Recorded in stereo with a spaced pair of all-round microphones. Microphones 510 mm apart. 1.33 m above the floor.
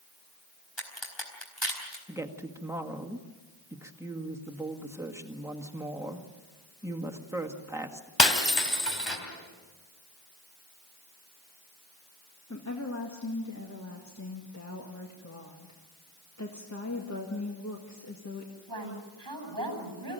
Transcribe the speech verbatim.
Get to tomorrow. Excuse the bold assertion once more. You must first pass. From everlasting to everlasting, thou art God. That sky above me looks as though it... Why, how well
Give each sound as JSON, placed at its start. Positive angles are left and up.
{"t": 0.8, "sound": "a crack", "side_deg": 55, "distance_m": 4.5}
{"t": 2.1, "sound": "a woman speaking", "side_deg": -5, "distance_m": 1.8}
{"t": 8.2, "sound": "breaking glass", "side_deg": 55, "distance_m": 3.0}
{"t": 12.5, "sound": "a woman speaking", "side_deg": 30, "distance_m": 1.9}
{"t": 18.7, "sound": "a woman speaking", "side_deg": -40, "distance_m": 8.0}